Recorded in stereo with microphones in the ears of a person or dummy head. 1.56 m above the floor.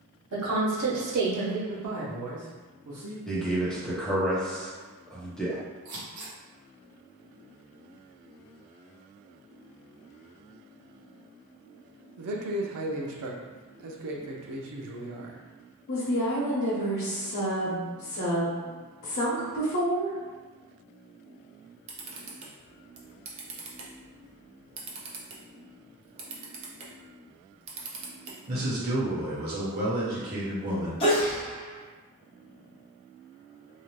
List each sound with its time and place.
0.3 s a woman speaking: 90° right, 1.2 m; by 1.6 s 55° right (ahead or behind), 0.8 m
1.7 s a man speaking: 80° right, 0.7 m
3.3 s a man speaking: centre (ahead or behind), 0.8 m
5.8 s scissors: 60° right (ahead or behind), 1.0 m
12.2 s a man speaking: 70° right (ahead or behind), 0.6 m
15.9 s a woman speaking: 60° left (ahead or behind), 0.8 m
21.9 s a camera shutter: 35° right (ahead or behind), 0.6 m
28.5 s a man speaking: 50° right (ahead or behind), 1.3 m
31.0 s a sneeze: 25° left (ahead or behind), 1.2 m